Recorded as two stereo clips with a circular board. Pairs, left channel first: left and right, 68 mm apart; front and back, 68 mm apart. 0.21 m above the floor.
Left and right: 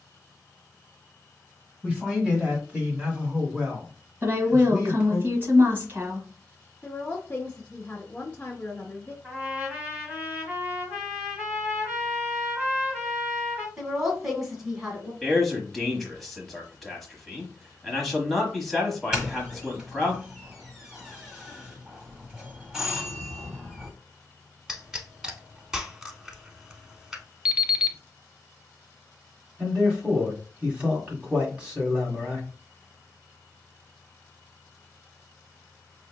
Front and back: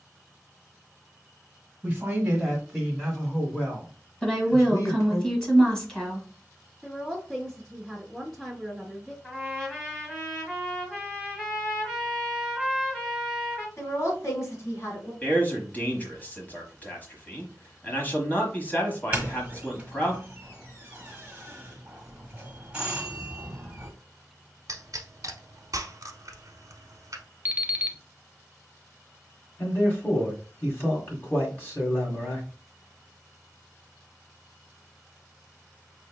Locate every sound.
1.8 s a man speaking: 155° right, 1.6 m; by 5.2 s 20° right, 2.5 m
4.2 s a woman speaking: 70° right, 1.2 m
6.8 s a woman speaking: 85° left, 1.0 m
9.2 s a trumpet: 60° right, 1.6 m
13.8 s a woman speaking: 10° right, 1.7 m
15.2 s a man speaking: 5° left, 1.1 m
19.1 s a doorbell: 150° right, 1.4 m
24.7 s a pop: 170° right, 0.6 m
27.4 s an alarm clock: 150° right, 0.5 m
29.6 s a man speaking: 30° right, 1.8 m